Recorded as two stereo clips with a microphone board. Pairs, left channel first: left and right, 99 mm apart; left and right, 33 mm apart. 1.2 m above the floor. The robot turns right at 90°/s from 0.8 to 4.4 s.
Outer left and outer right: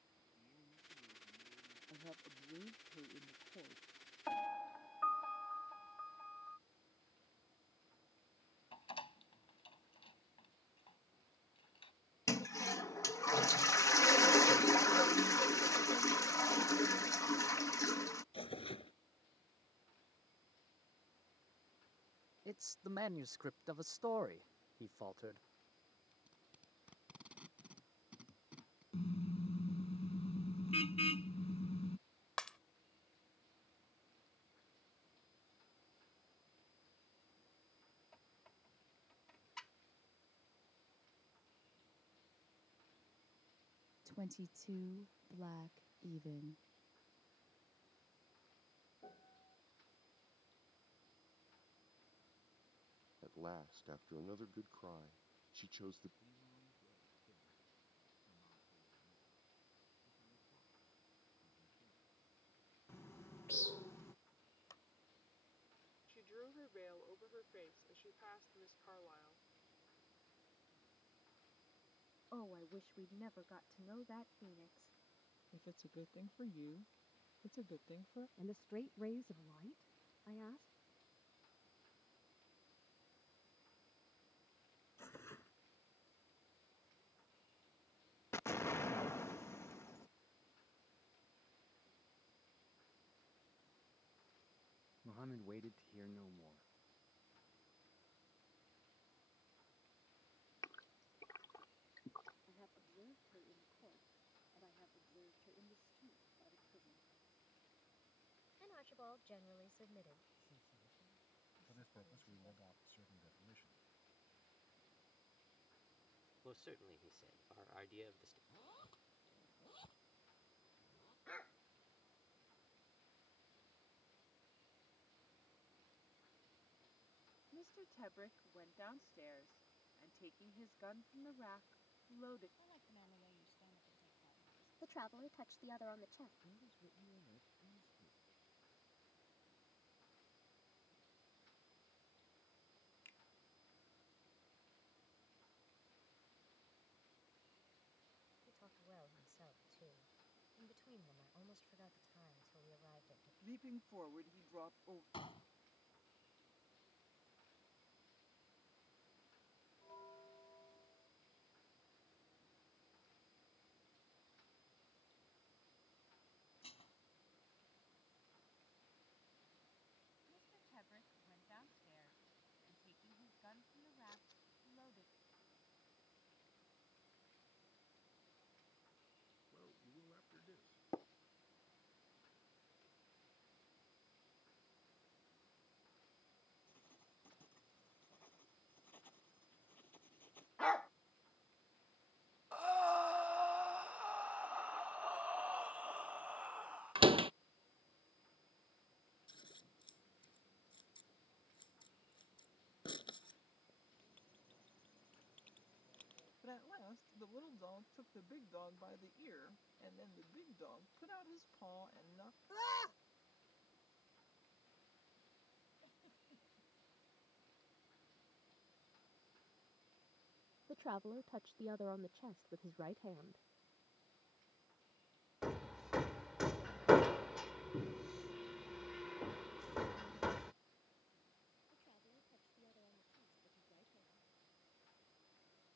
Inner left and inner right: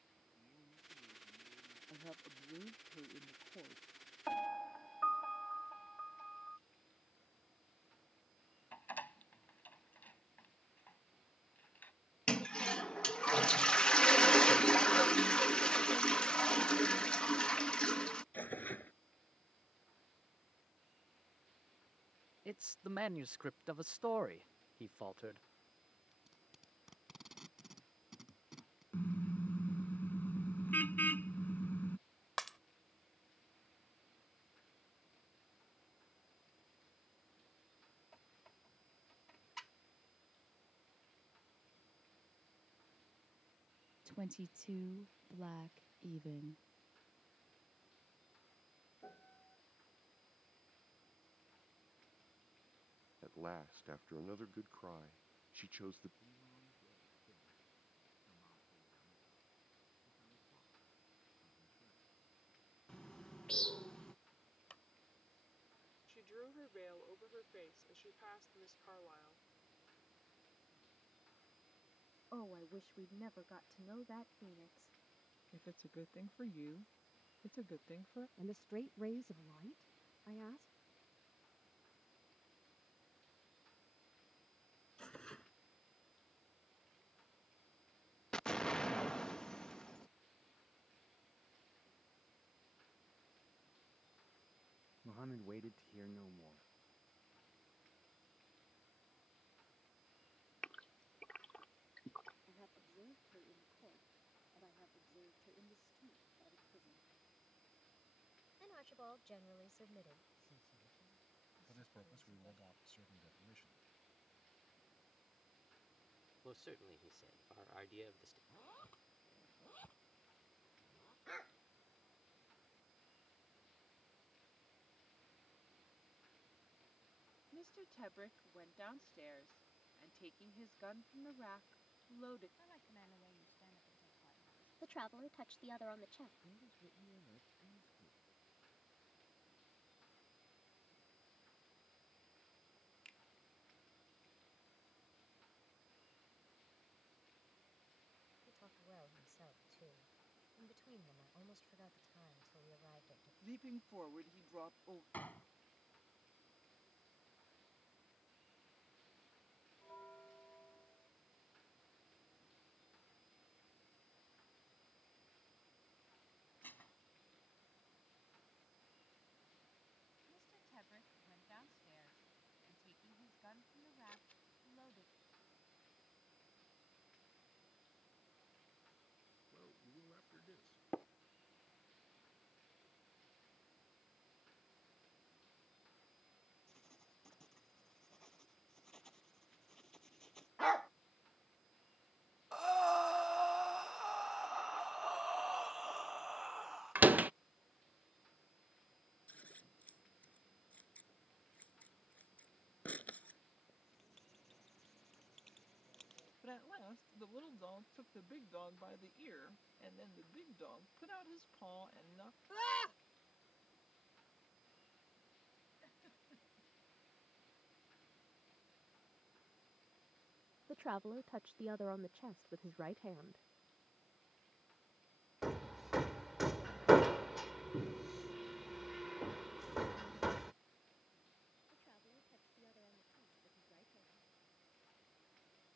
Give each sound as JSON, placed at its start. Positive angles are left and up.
{"t": 0.3, "sound": "a man speaking", "azimuth_deg": 175}
{"t": 1.9, "sound": "a woman speaking", "azimuth_deg": -70}
{"t": 4.3, "sound": "a piano", "side_deg": 10}
{"t": 8.7, "sound": "a door slam", "side_deg": 65}
{"t": 12.3, "sound": "a toilet flushing", "side_deg": 30}
{"t": 18.3, "sound": "tearing paper", "side_deg": 70}
{"t": 22.4, "sound": "a man speaking", "side_deg": -40}
{"t": 26.1, "sound": "tape being pulled", "side_deg": -15}
{"t": 28.9, "sound": "a car horn", "side_deg": 85}
{"t": 32.4, "sound": "breaking glass", "side_deg": 5}
{"t": 38.1, "sound": "a squeak", "side_deg": 5}
{"t": 44.0, "sound": "a woman speaking", "side_deg": -35}
{"t": 49.0, "sound": "a piano", "side_deg": 65}
{"t": 53.2, "sound": "a man speaking", "side_deg": -55}
{"t": 56.2, "sound": "a man speaking", "side_deg": 75}
{"t": 62.9, "sound": "a bird", "side_deg": 25}
{"t": 64.7, "sound": "a clap", "side_deg": 35}
{"t": 66.1, "sound": "a woman speaking", "side_deg": 15}
{"t": 72.3, "sound": "a woman speaking", "side_deg": 10}
{"t": 75.5, "sound": "a woman speaking", "side_deg": 65}
{"t": 78.4, "sound": "a woman speaking", "side_deg": 15}
{"t": 85.0, "sound": "tearing paper", "side_deg": 25}
{"t": 88.3, "sound": "an explosion", "side_deg": 25}
{"t": 95.0, "sound": "a man speaking", "side_deg": -10}
{"t": 100.6, "sound": "a gasp", "side_deg": 35}
{"t": 102.5, "sound": "a woman speaking", "side_deg": 10}
{"t": 108.6, "sound": "a woman speaking", "side_deg": 10}
{"t": 110.4, "sound": "a man speaking", "side_deg": 25}
{"t": 111.7, "sound": "a man speaking", "side_deg": 20}
{"t": 116.4, "sound": "a man speaking", "side_deg": -10}
{"t": 118.5, "sound": "a zipper", "side_deg": 60}
{"t": 121.3, "sound": "a dog barking", "side_deg": 10}
{"t": 127.5, "sound": "a woman speaking", "side_deg": 30}
{"t": 132.6, "sound": "a woman speaking", "side_deg": 80}
{"t": 134.8, "sound": "a woman speaking", "side_deg": 35}
{"t": 136.4, "sound": "a man speaking", "side_deg": 80}
{"t": 143.1, "sound": "a finger snap", "side_deg": 25}
{"t": 148.5, "sound": "a woman speaking", "side_deg": -5}
{"t": 153.4, "sound": "a woman speaking", "side_deg": -25}
{"t": 155.1, "sound": "a gunshot", "side_deg": 65}
{"t": 159.8, "sound": "a bell", "side_deg": 55}
{"t": 166.6, "sound": "dishes clattering", "side_deg": 85}
{"t": 170.3, "sound": "a woman speaking", "side_deg": 15}
{"t": 174.1, "sound": "scissors", "side_deg": 50}
{"t": 179.5, "sound": "a man speaking", "side_deg": 15}
{"t": 180.9, "sound": "tapping", "side_deg": 40}
{"t": 186.7, "sound": "writing", "side_deg": 20}
{"t": 190.6, "sound": "a dog barking", "side_deg": 10}
{"t": 192.5, "sound": "breathing", "side_deg": -15}
{"t": 196.9, "sound": "a door slam", "side_deg": -65}
{"t": 199.3, "sound": "scissors", "side_deg": 55}
{"t": 203.7, "sound": "writing", "side_deg": 15}
{"t": 206.4, "sound": "a woman speaking", "side_deg": 35}
{"t": 212.5, "sound": "a scream", "side_deg": 40}
{"t": 215.8, "sound": "a giggle", "side_deg": 75}
{"t": 220.7, "sound": "a woman speaking", "side_deg": -50}
{"t": 225.4, "sound": "hammering", "side_deg": -5}
{"t": 229.6, "sound": "a sliding door", "side_deg": 85}
{"t": 231.7, "sound": "a woman speaking", "side_deg": 85}